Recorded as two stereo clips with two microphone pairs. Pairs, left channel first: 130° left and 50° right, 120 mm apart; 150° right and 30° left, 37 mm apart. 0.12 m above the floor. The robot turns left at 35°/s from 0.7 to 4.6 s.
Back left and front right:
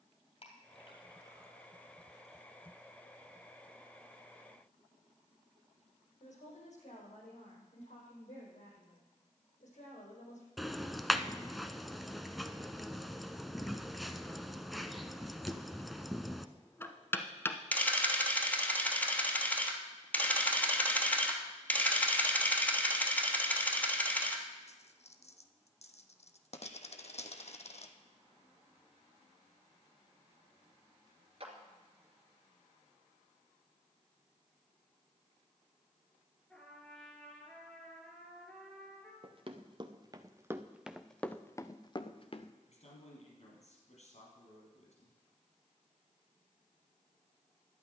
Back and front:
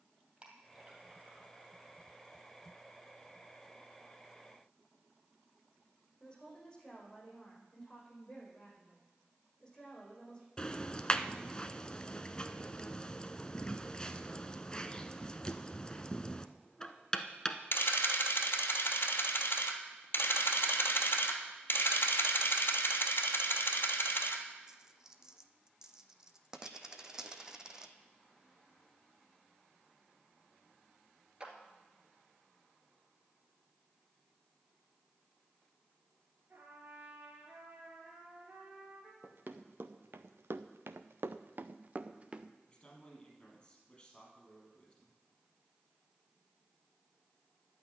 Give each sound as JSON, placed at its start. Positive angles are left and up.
{"t": 0.4, "sound": "a clink", "azimuth_deg": 95, "distance_m": 2.0}
{"t": 6.2, "sound": "a woman speaking", "azimuth_deg": 135, "distance_m": 4.5}
{"t": 10.6, "sound": "ticking", "azimuth_deg": -140, "distance_m": 0.5}
{"t": 15.5, "sound": "knocking", "azimuth_deg": 170, "distance_m": 0.8}
{"t": 17.7, "sound": "a camera shutter", "azimuth_deg": -155, "distance_m": 1.4}
{"t": 24.7, "sound": "a dropped coin", "azimuth_deg": 105, "distance_m": 0.9}
{"t": 31.4, "sound": "a clap", "azimuth_deg": -35, "distance_m": 2.0}
{"t": 36.5, "sound": "a trumpet", "azimuth_deg": 50, "distance_m": 2.5}
{"t": 39.2, "sound": "running footsteps", "azimuth_deg": -10, "distance_m": 1.3}
{"t": 42.7, "sound": "a man speaking", "azimuth_deg": 145, "distance_m": 4.5}